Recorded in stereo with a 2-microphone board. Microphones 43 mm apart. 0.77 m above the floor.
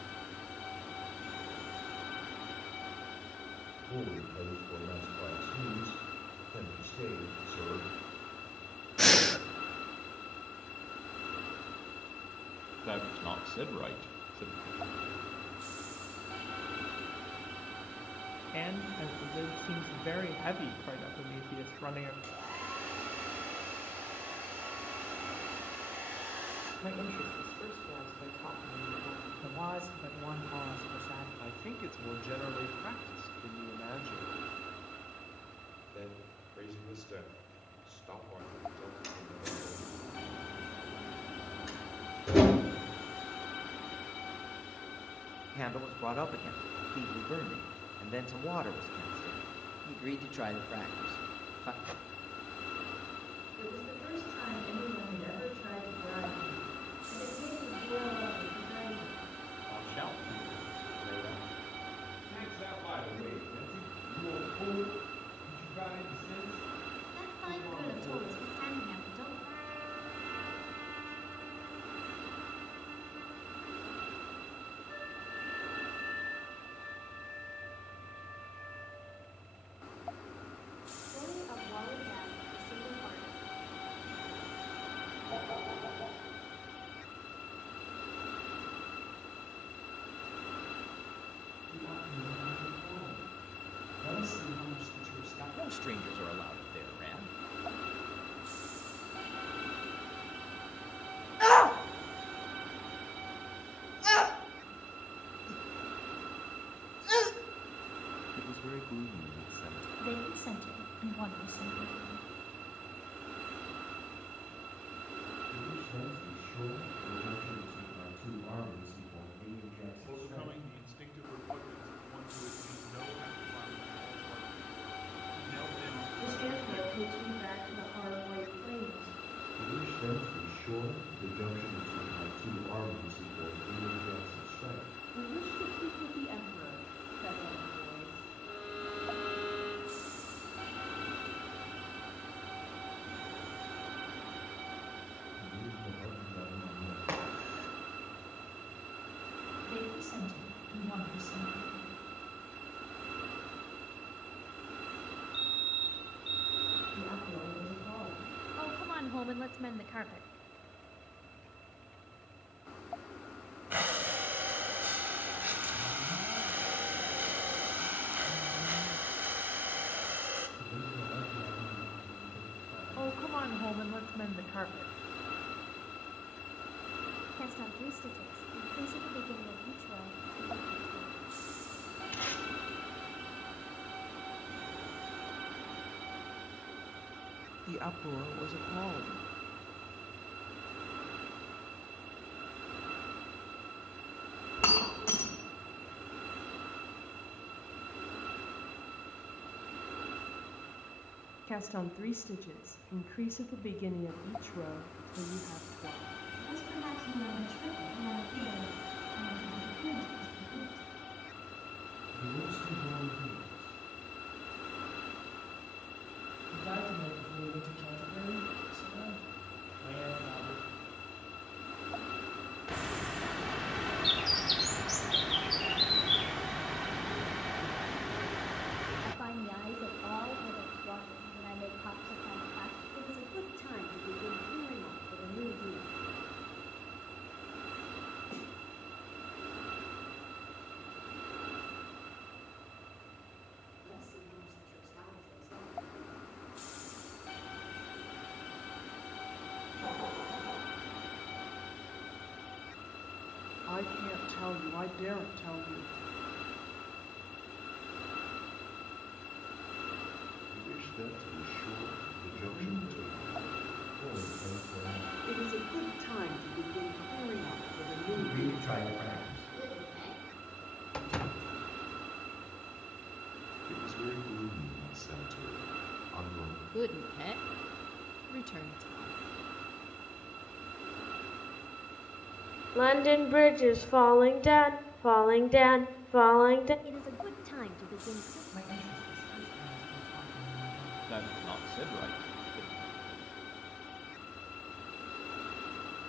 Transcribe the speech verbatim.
Fully paid for less price news can be stayed, sir. That's not said right. Said... And, and it seems very heavy, cried Epimetheus, running it. My interest was first roused by talking in the morning. There was but one cause for sadness. I think it's more generally practiced than you imagine. Then, raising the step, stop on the tilted window. The candle was brought up again, feebly burning, and then some water was cast in. He agreed to try the practice. Fi it was the first time anyone had ever tried to bribe him, and it made me boil up with desire. Thou shalt tempt him, very well. Snatch that light away, Betsy. You old fool. Ain't you got any sense? That fine girl of yours was standing at the door. No strangers are allowed up there, Ram. Ah! Ah! Ah! It was very gloomy in that cemetery. They consented, and one was sent with them. Your sense is sure the junction between our two armies equal Union Jacks. Overcoming the instinctive repugnance of one who had seen no happy violence in all his life before, he knelt down. This antelope takes me back to the hard white plains. Can your stance be sure the junction between our two armies equals Union Jacks in strength? We wish to speak with the Emperor, said one of the boys. They consented, and one was sent with them. The acolyte was appalled. Oh, come on home and let's mend the carpet. Oh, come on home and let's mend the carpet. Cast on three stitches and place at the beginning of each row till you come to it. The uproar was appalled. Cast on three stitches. Increase at the beginning of each row till you have twelve. It was perhaps more of a triple than a page, as its appearance was complete. The most important things. You died the night before we went to Canterbury, said I. My aunt nodded. I find the eyes of all adults watering when I make tops upon the plaster. It is a good time to begin clearing up for the new year. Leslie knows that your styles themselves are very bad. I can't tell you. I daren't tell you. You wish then to be sure the junction between It is a good time to begin clearing up for the new year. Agreed to try the practice. Good plan. It was very gloomy in that cemetery. Under a good intent, returned Tom. London Bridge is falling down, falling down, falling down. It is a good time to begin clearing. My interest was first roused by talking in my room. That is not said right, said Mister Philip.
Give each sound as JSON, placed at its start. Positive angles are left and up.
{"t": 3.9, "sound": "a man speaking", "side_deg": 70, "distance_m": 3.0}
{"t": 9.0, "sound": "breathing", "side_deg": 5, "distance_m": 0.6}
{"t": 12.8, "sound": "a man speaking", "side_deg": 15, "distance_m": 1.0}
{"t": 18.5, "sound": "a woman speaking", "side_deg": 40, "distance_m": 0.8}
{"t": 22.2, "sound": "a hair dryer", "side_deg": -45, "distance_m": 4.5}
{"t": 26.8, "sound": "a woman speaking", "side_deg": 40, "distance_m": 2.5}
{"t": 29.4, "sound": "a man speaking", "side_deg": -55, "distance_m": 1.0}
{"t": 31.4, "sound": "a man speaking", "side_deg": 25, "distance_m": 1.0}
{"t": 35.9, "sound": "a man speaking", "side_deg": -10, "distance_m": 3.0}
{"t": 39.0, "sound": "a door slam", "side_deg": 0, "distance_m": 8.5}
{"t": 45.5, "sound": "a man speaking", "side_deg": 25, "distance_m": 0.9}
{"t": 49.9, "sound": "a man speaking", "side_deg": 0, "distance_m": 1.1}
{"t": 51.8, "sound": "a whoosh", "side_deg": -35, "distance_m": 0.9}
{"t": 53.6, "sound": "a woman speaking", "side_deg": 0, "distance_m": 8.0}
{"t": 59.7, "sound": "a man speaking", "side_deg": 60, "distance_m": 2.0}
{"t": 62.3, "sound": "a man speaking", "side_deg": 35, "distance_m": 5.0}
{"t": 67.2, "sound": "a woman speaking", "side_deg": -5, "distance_m": 3.0}
{"t": 69.4, "sound": "a trumpet", "side_deg": -80, "distance_m": 1.6}
{"t": 74.9, "sound": "a flute", "side_deg": -20, "distance_m": 4.5}
{"t": 81.1, "sound": "a woman speaking", "side_deg": 70, "distance_m": 2.0}
{"t": 85.3, "sound": "knocking", "side_deg": -50, "distance_m": 6.5}
{"t": 91.7, "sound": "a woman speaking", "side_deg": -60, "distance_m": 5.5}
{"t": 94.0, "sound": "a woman speaking", "side_deg": -5, "distance_m": 4.0}
{"t": 95.6, "sound": "a man speaking", "side_deg": 5, "distance_m": 0.7}
{"t": 101.4, "sound": "a shout", "side_deg": 20, "distance_m": 0.9}
{"t": 108.4, "sound": "a man speaking", "side_deg": 45, "distance_m": 0.6}
{"t": 110.0, "sound": "a woman speaking", "side_deg": 45, "distance_m": 1.4}
{"t": 115.5, "sound": "a man speaking", "side_deg": -50, "distance_m": 3.5}
{"t": 120.1, "sound": "a man speaking", "side_deg": -35, "distance_m": 2.0}
{"t": 126.2, "sound": "a woman speaking", "side_deg": -30, "distance_m": 6.0}
{"t": 129.6, "sound": "a man speaking", "side_deg": -65, "distance_m": 2.0}
{"t": 135.1, "sound": "a woman speaking", "side_deg": 60, "distance_m": 1.7}
{"t": 138.4, "sound": "a violin", "side_deg": 0, "distance_m": 5.0}
{"t": 145.4, "sound": "a man speaking", "side_deg": 50, "distance_m": 3.5}
{"t": 147.1, "sound": "a crack", "side_deg": -80, "distance_m": 2.0}
{"t": 149.6, "sound": "a woman speaking", "side_deg": 10, "distance_m": 5.5}
{"t": 155.3, "sound": "a fire alarm", "side_deg": -10, "distance_m": 2.0}
{"t": 156.9, "sound": "a woman speaking", "side_deg": 80, "distance_m": 4.0}
{"t": 158.6, "sound": "a woman speaking", "side_deg": 5, "distance_m": 0.8}
{"t": 163.7, "sound": "breathing", "side_deg": -50, "distance_m": 1.0}
{"t": 170.6, "sound": "a man speaking", "side_deg": 75, "distance_m": 4.5}
{"t": 173.0, "sound": "a woman speaking", "side_deg": 45, "distance_m": 1.1}
{"t": 177.4, "sound": "a woman speaking", "side_deg": 60, "distance_m": 1.2}
{"t": 182.1, "sound": "tape being pulled", "side_deg": 50, "distance_m": 1.2}
{"t": 187.7, "sound": "a woman speaking", "side_deg": -10, "distance_m": 0.5}
{"t": 194.6, "sound": "breaking glass", "side_deg": 85, "distance_m": 2.5}
{"t": 201.5, "sound": "a woman speaking", "side_deg": 60, "distance_m": 1.0}
{"t": 206.4, "sound": "a woman speaking", "side_deg": 0, "distance_m": 9.0}
{"t": 212.1, "sound": "a man speaking", "side_deg": -30, "distance_m": 6.5}
{"t": 216.5, "sound": "a man speaking", "side_deg": 5, "distance_m": 5.5}
{"t": 222.7, "sound": "a bird", "side_deg": 0, "distance_m": 0.5}
{"t": 229.0, "sound": "a woman speaking", "side_deg": 0, "distance_m": 0.9}
{"t": 232.9, "sound": "a woman speaking", "side_deg": 75, "distance_m": 1.4}
{"t": 238.3, "sound": "a snare drum", "side_deg": 80, "distance_m": 3.0}
{"t": 243.8, "sound": "a woman speaking", "side_deg": 0, "distance_m": 8.5}
{"t": 249.8, "sound": "knocking", "side_deg": -45, "distance_m": 6.5}
{"t": 253.7, "sound": "a woman speaking", "side_deg": 40, "distance_m": 1.2}
{"t": 260.5, "sound": "a man speaking", "side_deg": 30, "distance_m": 2.0}
{"t": 262.2, "sound": "a man speaking", "side_deg": 0, "distance_m": 8.5}
{"t": 264.0, "sound": "a man speaking", "side_deg": 45, "distance_m": 2.5}
{"t": 265.3, "sound": "a woman speaking", "side_deg": 70, "distance_m": 1.9}
{"t": 268.1, "sound": "a man speaking", "side_deg": 75, "distance_m": 5.0}
{"t": 269.5, "sound": "a woman speaking", "side_deg": -20, "distance_m": 7.5}
{"t": 270.9, "sound": "a door slam", "side_deg": 25, "distance_m": 0.8}
{"t": 273.7, "sound": "a man speaking", "side_deg": 10, "distance_m": 2.0}
{"t": 276.7, "sound": "a woman speaking", "side_deg": 15, "distance_m": 0.5}
{"t": 282.8, "sound": "singing", "side_deg": 30, "distance_m": 0.6}
{"t": 286.9, "sound": "a woman speaking", "side_deg": 25, "distance_m": 0.5}
{"t": 288.5, "sound": "a woman speaking", "side_deg": 75, "distance_m": 3.0}
{"t": 291.1, "sound": "a man speaking", "side_deg": 25, "distance_m": 0.9}